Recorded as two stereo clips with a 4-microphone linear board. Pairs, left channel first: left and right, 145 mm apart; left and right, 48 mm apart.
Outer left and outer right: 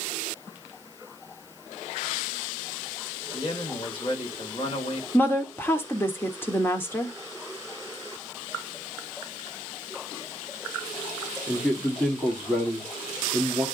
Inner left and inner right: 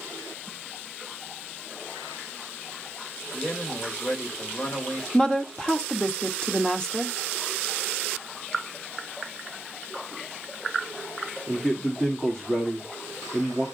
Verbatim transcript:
Yemen was ready to run away. Mother passed the biscuit to the master. And get the dimples ready. And what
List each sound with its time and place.
3.3 s a man speaking: 35° left (ahead or behind), 3 m
5.1 s a woman speaking: 15° left (ahead or behind), 1.4 m
11.5 s a man speaking: 10° left (ahead or behind), 1.7 m